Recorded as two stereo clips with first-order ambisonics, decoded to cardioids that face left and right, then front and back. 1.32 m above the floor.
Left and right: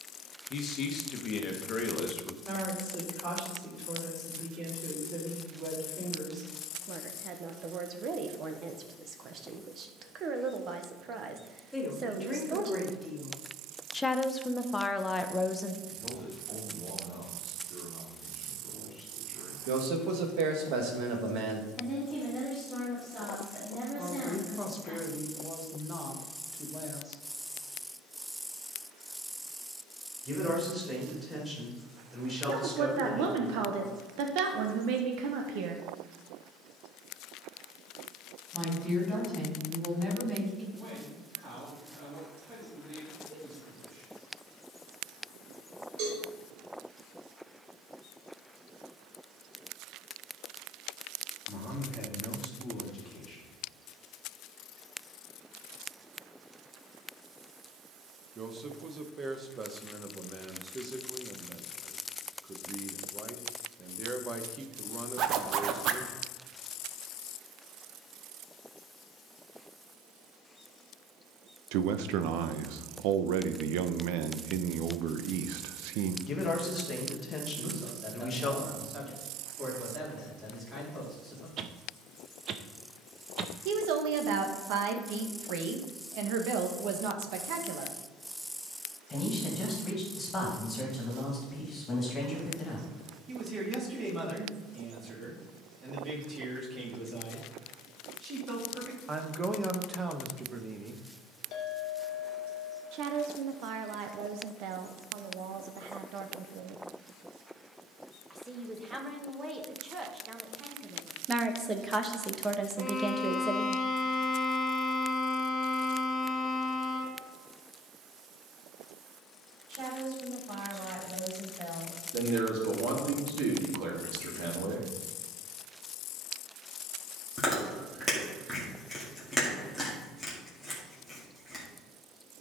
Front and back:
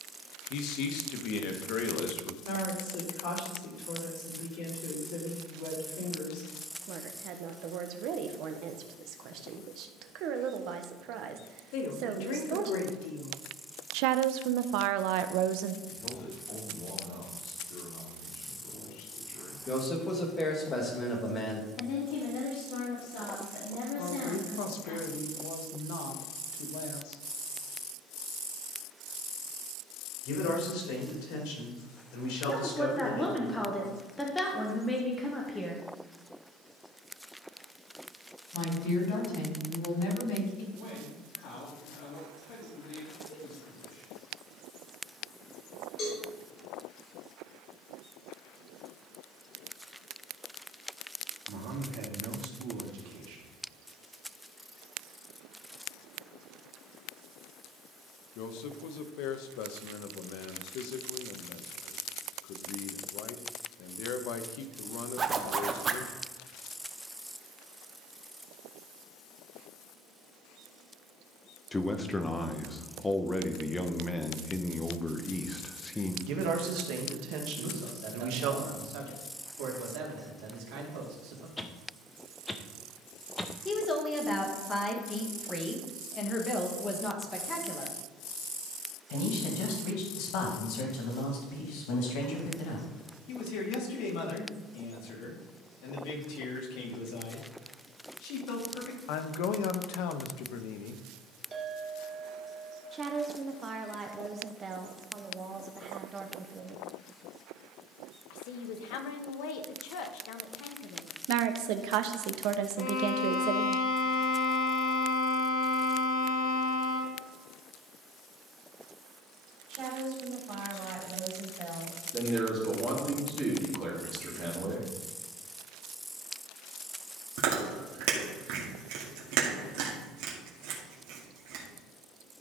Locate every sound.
0.5 s a man speaking: 30° left, 1.2 m
2.4 s a woman speaking: 20° right, 4.5 m
6.9 s a woman speaking: 145° right, 1.1 m
11.7 s a woman speaking: 5° left, 2 m
13.9 s a woman speaking: 170° left, 0.6 m
15.9 s a man speaking: 20° right, 3 m
19.7 s a man speaking: 70° right, 1.8 m
21.8 s a woman speaking: 10° right, 2.5 m
24.0 s a woman speaking: straight ahead, 1.5 m
30.2 s a man speaking: 5° right, 3.5 m
32.5 s a woman speaking: 85° right, 1.0 m
38.5 s a woman speaking: 5° right, 4.5 m
40.7 s a man speaking: 25° right, 3.5 m
46.0 s a cowbell: 45° right, 4.5 m
51.5 s a man speaking: 175° left, 2.5 m
58.4 s a man speaking: 20° right, 1.0 m
65.2 s a zipper: 115° right, 0.6 m
71.7 s a man speaking: 80° right, 0.8 m
76.3 s a man speaking: 155° left, 1.7 m
77.6 s a man speaking: 175° right, 2.5 m
81.6 s a whoosh: 75° right, 0.6 m
83.7 s a woman speaking: 75° right, 1.5 m
89.1 s a man speaking: 20° left, 2 m
93.3 s a man speaking: 25° right, 2.5 m
99.1 s a man speaking: 15° right, 1.0 m
101.5 s a clink: 120° left, 1.9 m
102.9 s a woman speaking: 115° right, 0.7 m
108.3 s a woman speaking: 10° right, 1.2 m
111.3 s a woman speaking: 165° right, 0.9 m
112.8 s a violin: 20° left, 1.0 m
119.7 s a woman speaking: 135° right, 3 m
122.1 s a man speaking: 110° right, 2.5 m
127.4 s chewing: straight behind, 2 m